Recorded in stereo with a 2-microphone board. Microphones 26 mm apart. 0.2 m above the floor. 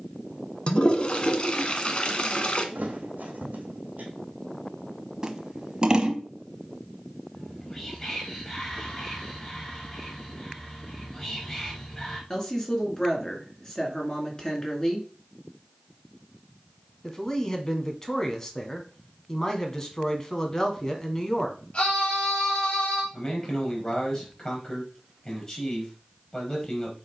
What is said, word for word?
Elsie's little brother, said her mamma tenderly. If Lee had been victorious there, he might have destroyed Philadelphia and New York. A man can only rise, conquer, and achieve by lifting up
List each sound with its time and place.
0.7 s a toilet flushing: 35° left (ahead or behind), 1.0 m
2.8 s a thud: 85° right, 2.0 m
5.2 s scissors: 30° right (ahead or behind), 1.1 m
7.3 s whispering: 25° left (ahead or behind), 4 m
12.3 s a woman speaking: 25° left (ahead or behind), 2.5 m
17.0 s a man speaking: 15° left (ahead or behind), 1.6 m
21.7 s a scream: 45° left (ahead or behind), 4 m
23.1 s a man speaking: 30° left (ahead or behind), 4.5 m